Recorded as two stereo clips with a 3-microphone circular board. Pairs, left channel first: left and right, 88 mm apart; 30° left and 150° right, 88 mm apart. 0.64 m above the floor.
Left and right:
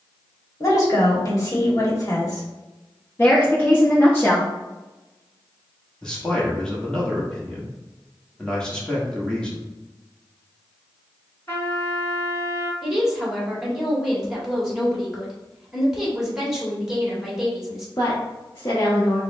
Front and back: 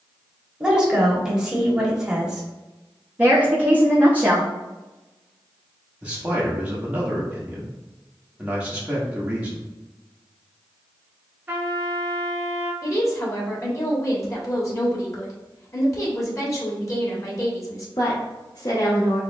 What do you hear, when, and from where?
0.6 s a woman speaking: 130° left, 1.4 m
3.2 s a woman speaking: 145° left, 0.9 m
6.0 s a man speaking: 160° left, 1.1 m
11.5 s a trumpet: 145° left, 1.3 m
12.8 s a woman speaking: 10° right, 1.4 m
18.0 s a woman speaking: 45° left, 0.8 m